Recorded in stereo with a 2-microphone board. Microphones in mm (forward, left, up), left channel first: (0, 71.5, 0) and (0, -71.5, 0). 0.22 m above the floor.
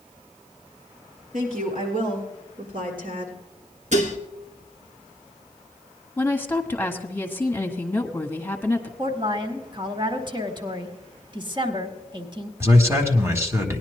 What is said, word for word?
Thank you, I will, replied Tad. When I stopped to ask if he had seen anything noteworthy happen at the Fort Lyon, Colorado Territory, December eighteenth. As I sat in my study,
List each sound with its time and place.
1.3 s a woman speaking: 65° right (ahead or behind), 4.5 m; by 3.4 s 70° right (ahead or behind), 4 m
3.9 s dishes clattering: 55° right (ahead or behind), 1.7 m
6.2 s a woman speaking: 15° left (ahead or behind), 1.5 m
9.0 s a woman speaking: 35° right (ahead or behind), 1.4 m
12.6 s a man speaking: 20° right (ahead or behind), 1.5 m